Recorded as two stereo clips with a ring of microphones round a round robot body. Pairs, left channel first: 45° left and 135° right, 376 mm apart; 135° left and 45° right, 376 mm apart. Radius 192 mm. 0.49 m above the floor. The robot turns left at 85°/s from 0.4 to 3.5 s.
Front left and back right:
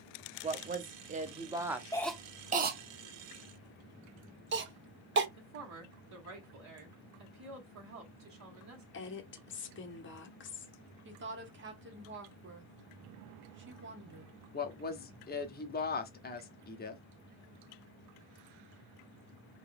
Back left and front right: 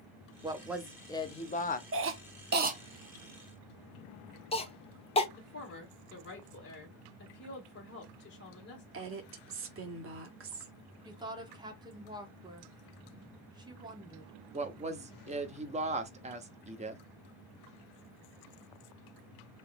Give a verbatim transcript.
What was it he bought? The former, the rightful heir, appealed for help to Shalmaneser. Edit Spinbox. He thought of Captain Warkworth. She wanted it. What was it he lost? Asked Edith.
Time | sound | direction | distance
0.4 | a woman speaking | 105° right | 0.7 m
1.9 | a cough | 30° right | 0.8 m
5.4 | a woman speaking | 170° right | 1.6 m
8.9 | a woman speaking | straight ahead | 1.1 m
11.1 | a woman speaking | 115° right | 1.3 m
14.5 | a woman speaking | 10° left | 0.8 m